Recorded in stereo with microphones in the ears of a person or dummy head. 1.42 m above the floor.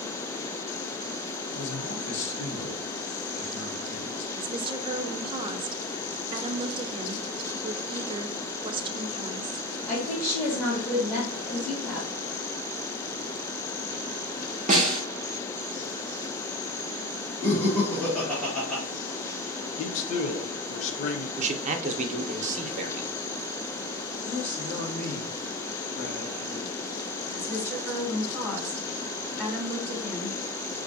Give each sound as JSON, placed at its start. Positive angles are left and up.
{"t": 1.5, "sound": "a man speaking", "side_deg": 85, "distance_m": 1.1}
{"t": 4.3, "sound": "a woman speaking", "side_deg": -30, "distance_m": 0.5}
{"t": 9.9, "sound": "a woman speaking", "side_deg": 5, "distance_m": 1.7}
{"t": 14.7, "sound": "a snare drum", "side_deg": -35, "distance_m": 0.6}
{"t": 17.4, "sound": "laughter", "side_deg": 5, "distance_m": 2.5}
{"t": 19.8, "sound": "a man speaking", "side_deg": 40, "distance_m": 0.7}
{"t": 21.4, "sound": "a man speaking", "side_deg": -45, "distance_m": 0.6}
{"t": 24.2, "sound": "a man speaking", "side_deg": 10, "distance_m": 2.0}
{"t": 27.3, "sound": "a woman speaking", "side_deg": -10, "distance_m": 2.0}